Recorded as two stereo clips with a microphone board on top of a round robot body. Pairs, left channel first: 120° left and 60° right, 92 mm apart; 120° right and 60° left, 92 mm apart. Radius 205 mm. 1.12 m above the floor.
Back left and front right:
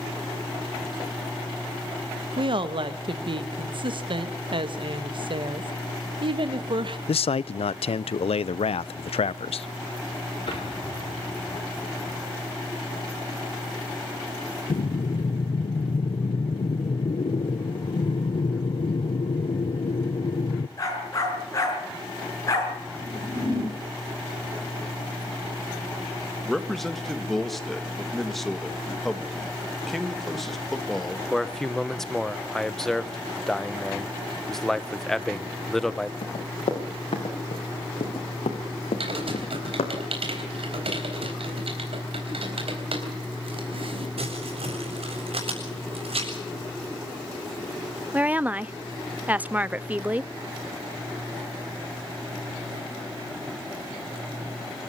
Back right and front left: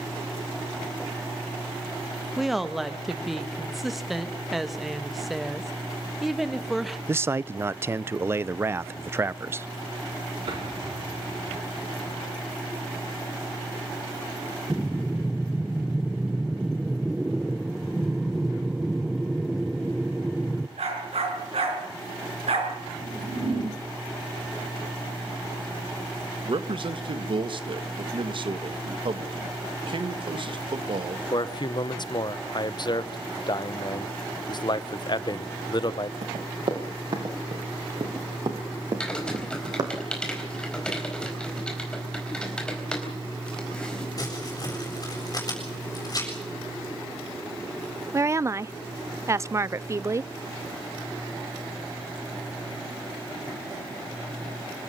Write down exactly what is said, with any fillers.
We all like to be consistent, as Amy says, even if we're... This sight did not tend to allay the wrath of the trappers. Representative Volstead of Minnesota, Republican, came closest football. For a few moments more, I observed the dying man, whose life was ebbing little by little. Where am I? Asked Margaret feebly.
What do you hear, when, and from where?
2.4 s a woman speaking: 30° right, 1.4 m
7.1 s a man speaking: 125° left, 0.5 m
10.5 s an explosion: 90° left, 5.5 m
14.7 s breathing: 145° left, 0.7 m
20.8 s a dog barking: 65° left, 5.5 m
23.0 s a whoosh: 70° left, 8 m
26.4 s a man speaking: 30° left, 1.9 m
31.3 s a man speaking: 155° right, 1.4 m
36.2 s running footsteps: 95° left, 6.5 m; by 40.0 s 110° left, 3.5 m
39.0 s typing on a keyboard: 40° right, 4 m
44.2 s crumpling: 70° right, 7.5 m
48.1 s a woman speaking: 10° left, 0.6 m